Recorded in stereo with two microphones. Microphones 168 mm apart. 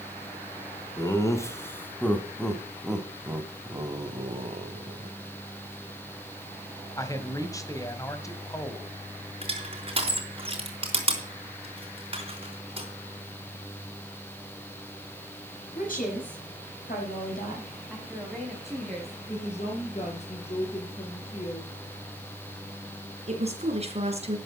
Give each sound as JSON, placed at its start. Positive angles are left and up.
{"t": 1.0, "sound": "laughter", "side_deg": 20, "distance_m": 3.0}
{"t": 7.0, "sound": "a man speaking", "side_deg": 20, "distance_m": 1.7}
{"t": 9.4, "sound": "crushing", "side_deg": -30, "distance_m": 3.5}
{"t": 15.8, "sound": "a woman speaking", "side_deg": 50, "distance_m": 7.0}
{"t": 17.9, "sound": "a woman speaking", "side_deg": 0, "distance_m": 2.5}
{"t": 19.3, "sound": "a woman speaking", "side_deg": 40, "distance_m": 6.0}
{"t": 23.3, "sound": "a woman speaking", "side_deg": -35, "distance_m": 3.5}